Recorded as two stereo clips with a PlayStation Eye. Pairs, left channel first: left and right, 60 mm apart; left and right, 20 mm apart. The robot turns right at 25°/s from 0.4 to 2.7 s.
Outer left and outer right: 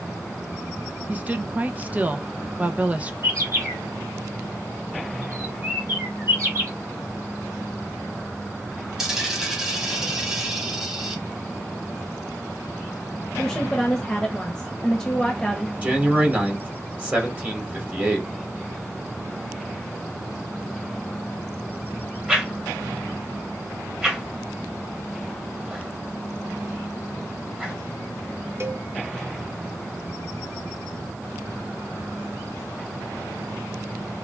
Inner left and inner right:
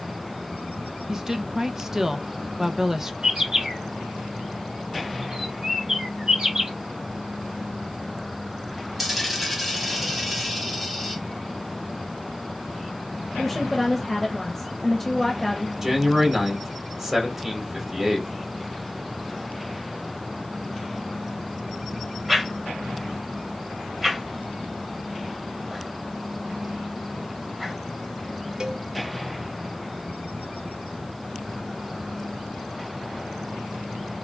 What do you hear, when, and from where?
1.1 s a woman speaking: 25° right (ahead or behind), 0.5 m
3.2 s a bird: 50° right (ahead or behind), 3.5 m
9.0 s a dropped coin: 10° right (ahead or behind), 1.5 m
13.4 s a woman speaking: 10° left (ahead or behind), 1.0 m
15.8 s a man speaking: 25° right (ahead or behind), 3 m
22.3 s a whoosh: 15° right (ahead or behind), 1.8 m
28.6 s a cowbell: 45° right (ahead or behind), 0.7 m